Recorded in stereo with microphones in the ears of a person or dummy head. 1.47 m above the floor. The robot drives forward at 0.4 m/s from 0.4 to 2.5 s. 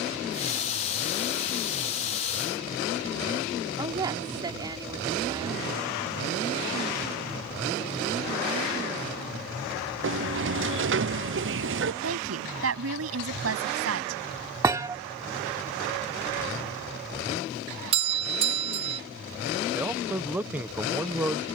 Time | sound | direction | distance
3.8 | a woman speaking | 25° right (ahead or behind) | ?
10.0 | a sliding door | 60° right (ahead or behind) | ?
12.0 | a woman speaking | 80° right | ?
14.6 | a thud | 25° right (ahead or behind) | ?
17.9 | a doorbell | 35° right (ahead or behind) | ?
19.7 | a man speaking | 10° right (ahead or behind) | ?